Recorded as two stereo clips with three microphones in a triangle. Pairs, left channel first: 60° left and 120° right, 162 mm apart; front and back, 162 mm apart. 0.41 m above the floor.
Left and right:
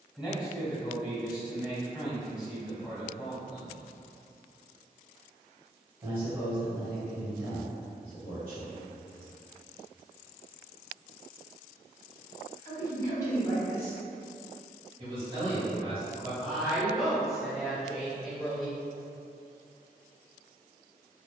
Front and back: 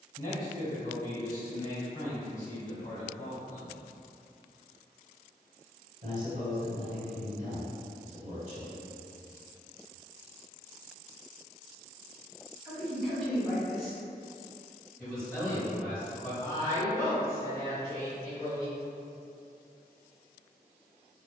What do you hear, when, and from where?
0.2 s a man speaking: 25° right, 1.4 m
6.0 s a man speaking: 170° left, 1.9 m
12.7 s a man speaking: 90° left, 1.5 m
15.0 s a man speaking: 80° right, 1.9 m
16.4 s a woman speaking: 30° right, 1.1 m